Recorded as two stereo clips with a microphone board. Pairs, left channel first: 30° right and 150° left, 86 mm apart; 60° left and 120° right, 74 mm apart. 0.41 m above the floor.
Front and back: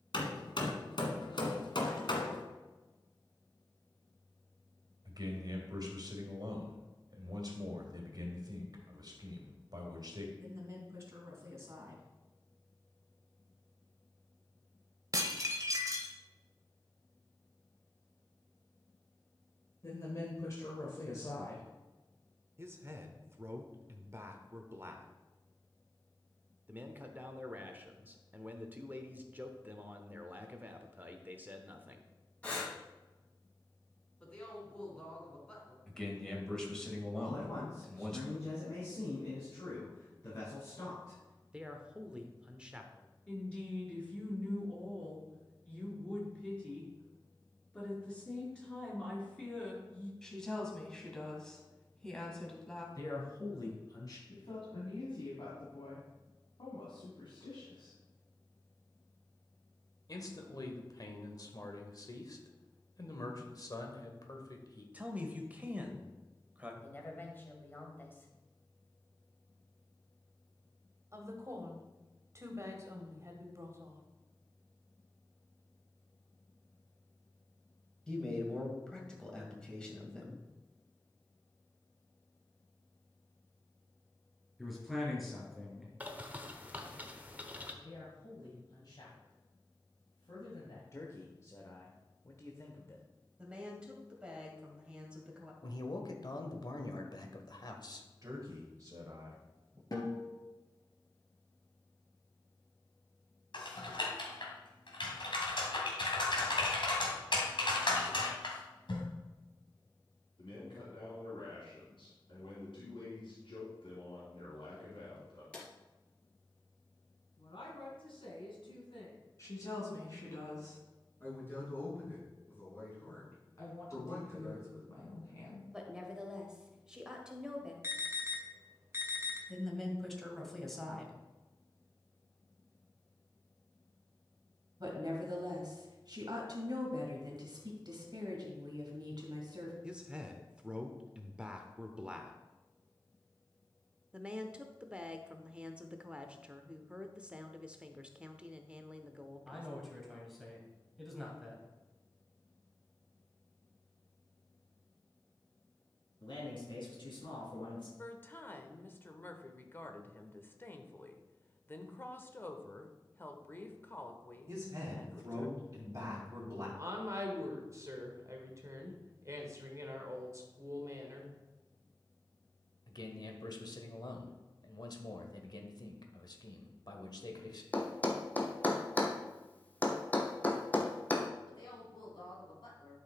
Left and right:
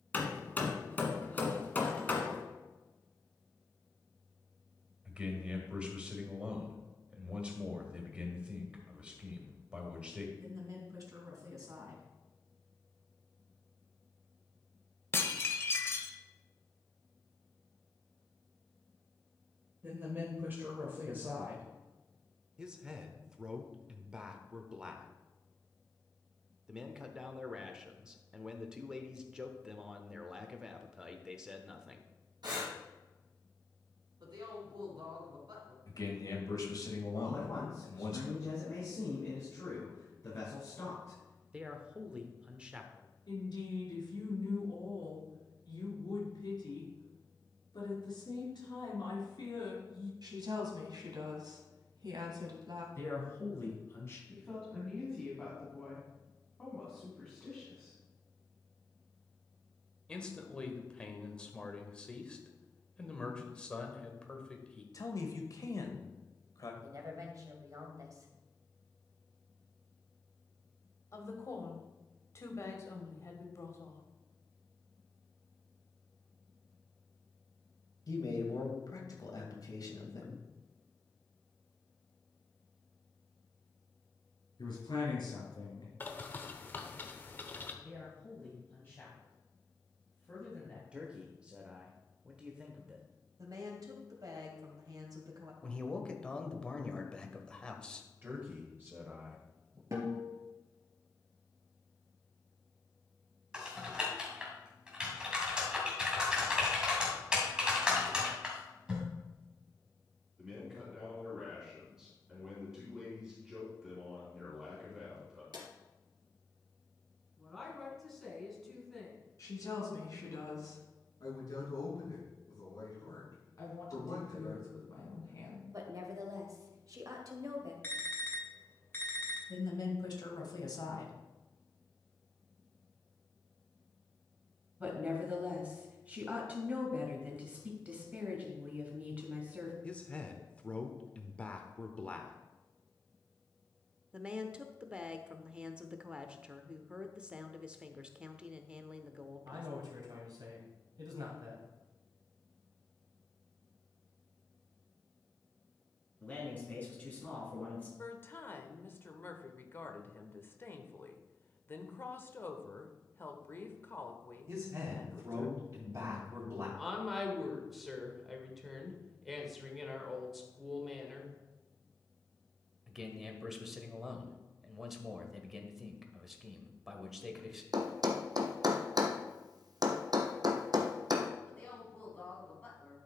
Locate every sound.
0.1 s hammering: 5° right, 1.6 m
5.0 s a man speaking: 170° left, 2.5 m
10.4 s a woman speaking: 155° right, 3 m
15.1 s dishes clattering: 110° left, 1.2 m
19.8 s a woman speaking: 70° right, 1.5 m
22.6 s a man speaking: 170° left, 0.9 m
26.7 s a man speaking: 175° left, 0.8 m
32.4 s breathing: 105° right, 3.5 m
34.2 s a woman speaking: 105° right, 3.5 m
35.9 s a man speaking: 50° left, 2.5 m
37.2 s a man speaking: 15° left, 4.5 m
41.5 s a man speaking: 160° right, 0.9 m
43.3 s a woman speaking: 45° left, 5 m
50.2 s a woman speaking: 110° right, 2.5 m
53.0 s a man speaking: 10° left, 4 m
54.3 s a woman speaking: 10° right, 2.5 m
60.1 s a man speaking: 10° right, 1.5 m
64.9 s a man speaking: 80° left, 1.6 m
66.8 s a woman speaking: 90° right, 1.9 m
71.1 s a woman speaking: 100° left, 1.9 m
78.1 s a man speaking: 50° left, 2.5 m
84.6 s a man speaking: 60° left, 5 m
86.0 s a bird: 95° left, 1.0 m
87.8 s a man speaking: straight ahead, 2 m
90.9 s a man speaking: 55° right, 1.1 m
93.4 s a woman speaking: 135° right, 2.5 m
95.6 s a man speaking: 15° right, 1.3 m
98.2 s a man speaking: 175° right, 1.6 m
99.9 s a guitar: 75° right, 3 m
103.5 s typing on a keyboard: 40° right, 2.5 m
110.4 s a man speaking: 35° right, 3.5 m
115.5 s a drawer: 105° right, 3.5 m
117.4 s a woman speaking: 25° right, 3.5 m
119.4 s a woman speaking: 20° left, 4 m
121.2 s a man speaking: 35° left, 4.5 m
123.6 s a woman speaking: 20° left, 5 m
125.7 s a woman speaking: 130° right, 1.8 m
127.8 s an alarm: 105° left, 2.5 m
129.5 s a woman speaking: 55° left, 2 m
134.8 s a woman speaking: 175° left, 2.5 m
139.8 s a man speaking: 95° left, 0.8 m
144.1 s a woman speaking: 165° right, 0.8 m
149.4 s a man speaking: 120° right, 2.5 m
156.2 s a man speaking: 10° right, 4.5 m
158.0 s a woman speaking: 20° left, 1.1 m
164.5 s a man speaking: 165° right, 3 m
166.8 s a woman speaking: 155° left, 1.6 m
172.9 s a man speaking: 35° right, 1.4 m
177.7 s a thud: 100° right, 1.2 m
181.5 s a woman speaking: 10° right, 3.5 m